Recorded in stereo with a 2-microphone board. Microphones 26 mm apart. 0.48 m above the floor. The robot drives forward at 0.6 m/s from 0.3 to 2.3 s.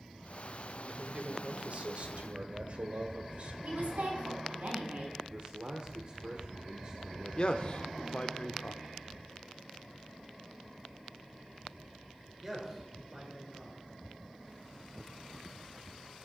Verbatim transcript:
and given emphasis to our natural love of the Spirit. He was thankful, at any rate. This last expression leads to what? Yes, five green coffee. Yes, five green coffee.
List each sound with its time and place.
0.9 s a man speaking: 55° right (ahead or behind), 1.6 m; by 3.5 s 50° right (ahead or behind), 1.7 m
3.6 s a woman speaking: 75° right (ahead or behind), 4 m
5.3 s a man speaking: 45° right (ahead or behind), 1.3 m
7.4 s a man speaking: 35° left (ahead or behind), 0.9 m
12.4 s a man speaking: 15° right (ahead or behind), 6 m